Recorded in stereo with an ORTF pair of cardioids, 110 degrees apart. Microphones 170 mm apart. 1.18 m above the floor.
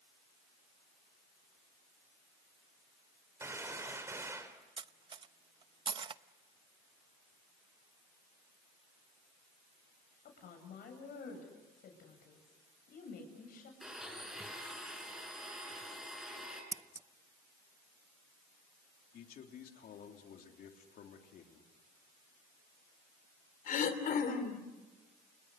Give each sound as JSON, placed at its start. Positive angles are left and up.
{"t": 3.4, "sound": "a gunshot", "azimuth_deg": -15, "distance_m": 3.0}
{"t": 4.8, "sound": "cutlery clinking", "azimuth_deg": -30, "distance_m": 0.7}
{"t": 10.2, "sound": "a woman speaking", "azimuth_deg": 60, "distance_m": 7.5}
{"t": 13.8, "sound": "a blender", "azimuth_deg": 0, "distance_m": 6.0}
{"t": 16.7, "sound": "scissors", "azimuth_deg": -15, "distance_m": 0.5}
{"t": 19.1, "sound": "a man speaking", "azimuth_deg": 60, "distance_m": 3.5}
{"t": 23.7, "sound": "throat clearing", "azimuth_deg": 55, "distance_m": 3.0}